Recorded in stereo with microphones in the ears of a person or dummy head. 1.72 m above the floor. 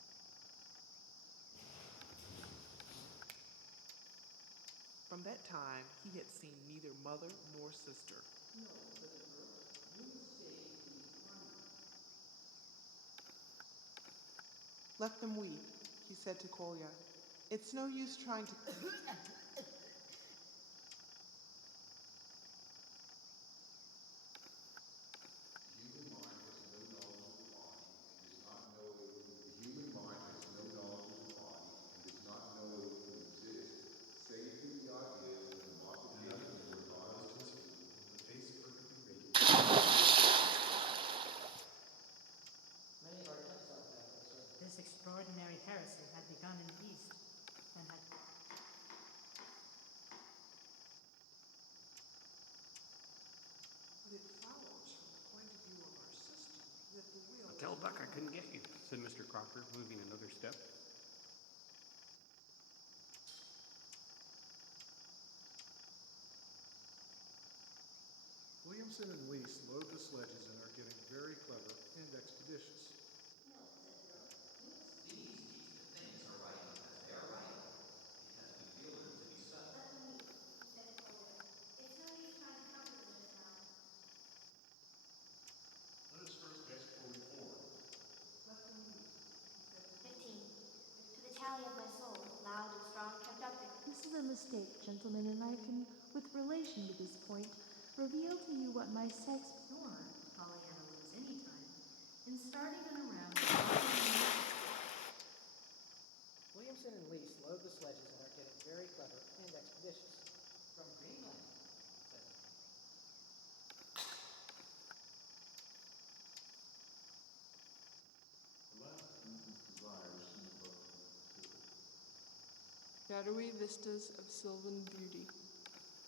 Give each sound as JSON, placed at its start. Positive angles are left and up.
{"t": 1.5, "sound": "footsteps", "side_deg": 40, "distance_m": 2.5}
{"t": 3.3, "sound": "a finger snap", "side_deg": -45, "distance_m": 0.5}
{"t": 5.1, "sound": "a woman speaking", "side_deg": -40, "distance_m": 0.6}
{"t": 8.5, "sound": "a woman speaking", "side_deg": -80, "distance_m": 3.5}
{"t": 15.0, "sound": "a woman speaking", "side_deg": -25, "distance_m": 0.8}
{"t": 18.7, "sound": "a cough", "side_deg": -20, "distance_m": 1.3}
{"t": 25.6, "sound": "a man speaking", "side_deg": -25, "distance_m": 10.0}
{"t": 29.5, "sound": "a man speaking", "side_deg": -80, "distance_m": 3.0}
{"t": 36.1, "sound": "a man speaking", "side_deg": 65, "distance_m": 7.5}
{"t": 39.3, "sound": "a splash", "side_deg": -35, "distance_m": 0.5}
{"t": 43.0, "sound": "a man speaking", "side_deg": -10, "distance_m": 2.5}
{"t": 44.6, "sound": "a man speaking", "side_deg": 75, "distance_m": 1.1}
{"t": 48.1, "sound": "chopping", "side_deg": 45, "distance_m": 2.0}
{"t": 54.0, "sound": "a woman speaking", "side_deg": -65, "distance_m": 2.0}
{"t": 57.5, "sound": "a man speaking", "side_deg": 60, "distance_m": 1.0}
{"t": 63.3, "sound": "cutlery clinking", "side_deg": -75, "distance_m": 7.0}
{"t": 68.6, "sound": "a man speaking", "side_deg": -65, "distance_m": 1.2}
{"t": 73.4, "sound": "a woman speaking", "side_deg": -10, "distance_m": 6.0}
{"t": 75.0, "sound": "a man speaking", "side_deg": -60, "distance_m": 10.0}
{"t": 79.7, "sound": "a woman speaking", "side_deg": -60, "distance_m": 9.0}
{"t": 86.1, "sound": "a man speaking", "side_deg": -5, "distance_m": 7.5}
{"t": 88.5, "sound": "a woman speaking", "side_deg": -60, "distance_m": 3.0}
{"t": 90.0, "sound": "a woman speaking", "side_deg": 0, "distance_m": 3.5}
{"t": 93.9, "sound": "a woman speaking", "side_deg": -60, "distance_m": 0.6}
{"t": 99.7, "sound": "a woman speaking", "side_deg": -65, "distance_m": 2.5}
{"t": 103.3, "sound": "a splash", "side_deg": 45, "distance_m": 0.6}
{"t": 106.5, "sound": "a man speaking", "side_deg": 30, "distance_m": 1.0}
{"t": 110.8, "sound": "a man speaking", "side_deg": 35, "distance_m": 2.5}
{"t": 114.0, "sound": "breaking glass", "side_deg": -5, "distance_m": 7.5}
{"t": 118.7, "sound": "a man speaking", "side_deg": 40, "distance_m": 5.5}
{"t": 123.1, "sound": "a woman speaking", "side_deg": 60, "distance_m": 0.8}